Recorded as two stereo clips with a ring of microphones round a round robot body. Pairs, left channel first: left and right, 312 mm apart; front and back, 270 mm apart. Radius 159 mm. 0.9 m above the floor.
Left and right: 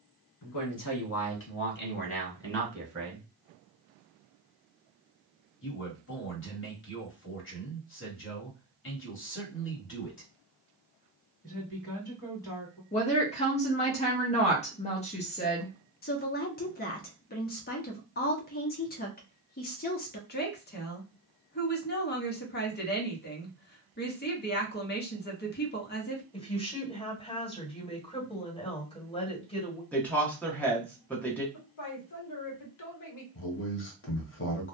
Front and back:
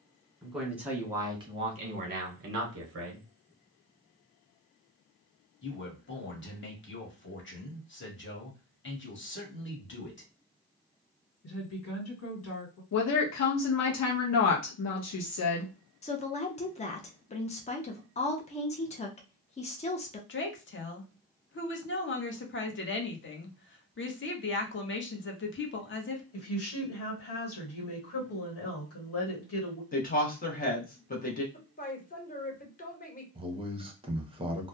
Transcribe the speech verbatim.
I'm going to tell you why I can walk anywhere now and not be afraid. You were born to make your fortune, said Joe, and you'll certainly do it. It had begun to grow dark. Whether it comes in my time or not, Malchus said. So the lad did that, but in spite of all the pains he took, he still spilled. Drakestail, who was no longer surprised at anything, received the acclamations of the people as if... If you shoot haphazard, you may cripple an elk and let it get away. They tossed their heads, but they did... By thunder, if it don't make me... Always the methodical...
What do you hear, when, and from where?
0.4 s a man speaking: 90° left, 1.3 m; by 3.2 s 165° right, 1.0 m
5.6 s a man speaking: 40° left, 1.3 m
11.4 s a woman speaking: 10° left, 1.6 m
12.9 s a woman speaking: 20° left, 0.7 m
16.0 s a woman speaking: 50° left, 0.5 m
20.3 s a woman speaking: 35° left, 0.8 m
26.3 s a woman speaking: 20° left, 1.5 m
29.9 s a woman speaking: 10° left, 0.8 m
31.5 s a woman speaking: 60° left, 1.1 m
33.4 s a man speaking: 115° left, 0.8 m